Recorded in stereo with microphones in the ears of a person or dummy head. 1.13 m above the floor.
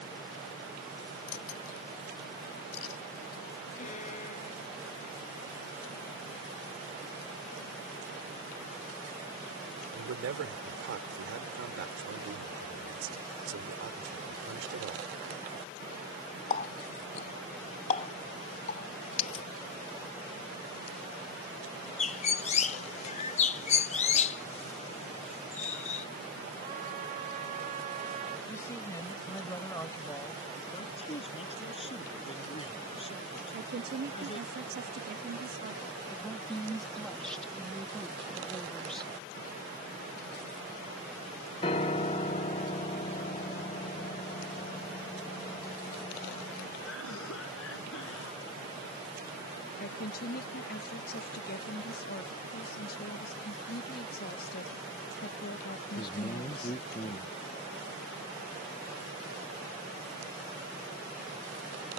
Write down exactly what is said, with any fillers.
You would never have been caught if you hadn't come back to our room with the so you oughtn't to be punished at all. This evening, my brother Archibald chose next to a suit in green. I continued my efforts as to get him his weapon. The white beams blushed and revoked the orders. I continued my efforts as to get him his weapon until I was completely exhausted. I poured out his beams.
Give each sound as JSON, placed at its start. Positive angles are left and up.
{"t": 1.3, "sound": "keys jangling", "side_deg": 55}
{"t": 3.8, "sound": "a violin", "side_deg": 40}
{"t": 9.9, "sound": "a man speaking", "side_deg": -70}
{"t": 16.5, "sound": "a running tap", "side_deg": 40}
{"t": 22.0, "sound": "a bird", "side_deg": 30}
{"t": 26.6, "sound": "a trumpet", "side_deg": -45}
{"t": 28.5, "sound": "a woman speaking", "side_deg": 20}
{"t": 30.7, "sound": "a man speaking", "side_deg": 30}
{"t": 33.5, "sound": "a woman speaking", "side_deg": -55}
{"t": 36.1, "sound": "a woman speaking", "side_deg": 10}
{"t": 41.6, "sound": "a piano", "side_deg": 25}
{"t": 46.8, "sound": "a cough", "side_deg": 85}
{"t": 49.8, "sound": "a woman speaking", "side_deg": 45}
{"t": 56.0, "sound": "a man speaking", "side_deg": 30}